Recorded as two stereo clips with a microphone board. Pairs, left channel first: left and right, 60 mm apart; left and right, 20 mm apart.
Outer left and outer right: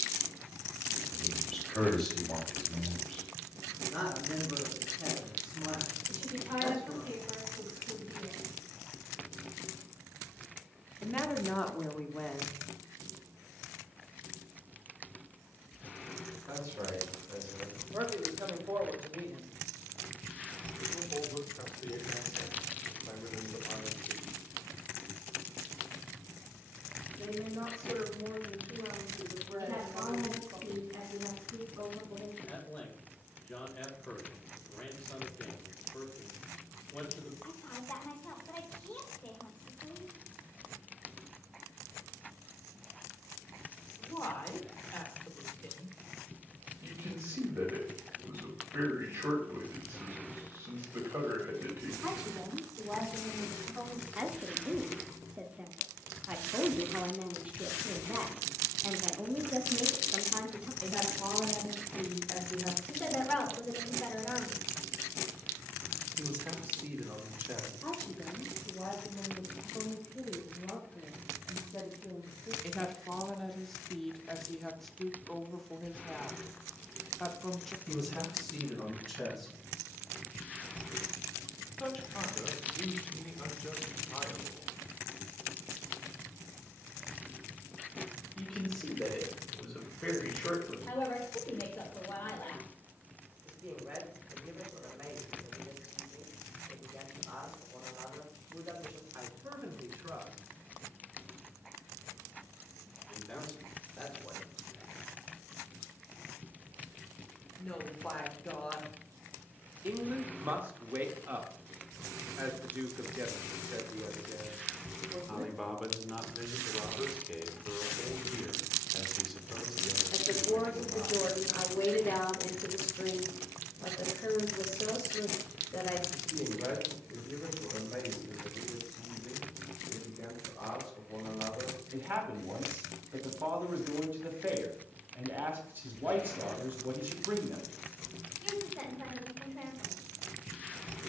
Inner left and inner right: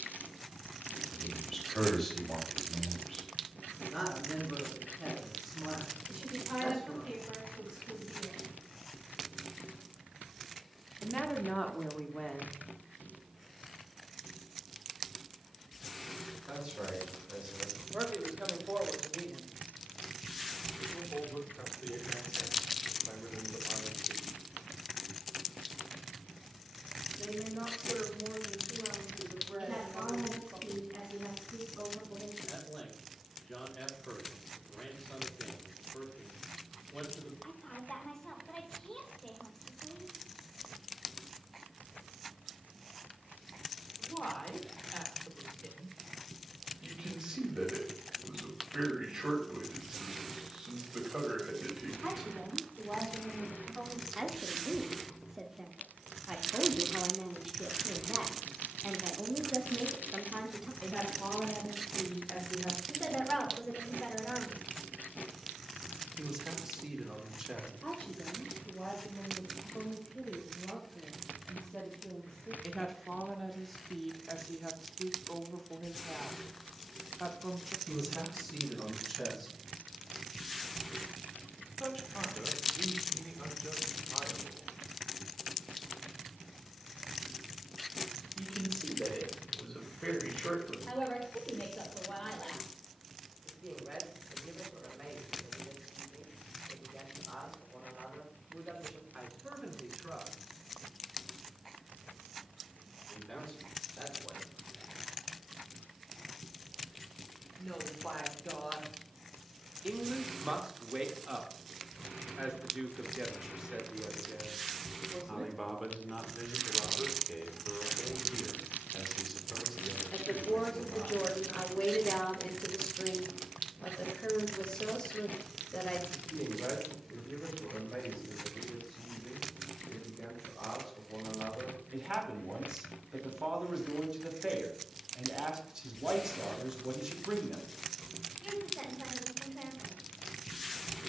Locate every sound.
1.1 s a man speaking: 5° left (ahead or behind), 2.5 m
3.9 s a man speaking: 20° right (ahead or behind), 2 m
6.1 s a woman speaking: 40° right (ahead or behind), 3 m
11.0 s a woman speaking: 10° left (ahead or behind), 0.7 m
16.5 s a man speaking: 65° right (ahead or behind), 2.5 m
17.9 s a man speaking: 55° right (ahead or behind), 1.3 m
20.9 s a man speaking: 60° left (ahead or behind), 1.8 m
27.1 s a woman speaking: 65° right (ahead or behind), 1.7 m
29.6 s a woman speaking: 55° right (ahead or behind), 3.5 m
32.5 s a man speaking: 25° left (ahead or behind), 2.0 m
37.4 s a woman speaking: 30° left (ahead or behind), 1.5 m
44.0 s a woman speaking: 40° left (ahead or behind), 1.6 m
46.8 s a man speaking: 50° right (ahead or behind), 2 m
52.0 s a woman speaking: 15° right (ahead or behind), 1.2 m
54.1 s a woman speaking: 25° right (ahead or behind), 0.8 m
60.8 s a woman speaking: 5° left (ahead or behind), 3.5 m
62.9 s a woman speaking: 20° left (ahead or behind), 1.6 m
66.2 s a man speaking: 35° right (ahead or behind), 0.9 m
67.8 s a woman speaking: 20° left (ahead or behind), 1.9 m
72.6 s a woman speaking: 5° left (ahead or behind), 0.7 m
77.9 s a man speaking: centre (ahead or behind), 3 m
81.8 s a man speaking: 10° left (ahead or behind), 1.3 m
88.3 s a man speaking: 10° left (ahead or behind), 1.5 m
90.9 s a woman speaking: 45° left (ahead or behind), 1.6 m
93.4 s a man speaking: 30° right (ahead or behind), 2.5 m
99.1 s a man speaking: 50° right (ahead or behind), 2 m
103.1 s a man speaking: 15° left (ahead or behind), 1.6 m
107.6 s a woman speaking: 15° left (ahead or behind), 1.2 m
109.8 s a man speaking: 35° right (ahead or behind), 0.8 m
115.3 s a man speaking: 5° right (ahead or behind), 1.1 m
120.1 s a woman speaking: 50° left (ahead or behind), 1.5 m
126.1 s a man speaking: centre (ahead or behind), 3 m
131.9 s a man speaking: 35° right (ahead or behind), 1.2 m
138.4 s a woman speaking: 25° right (ahead or behind), 3 m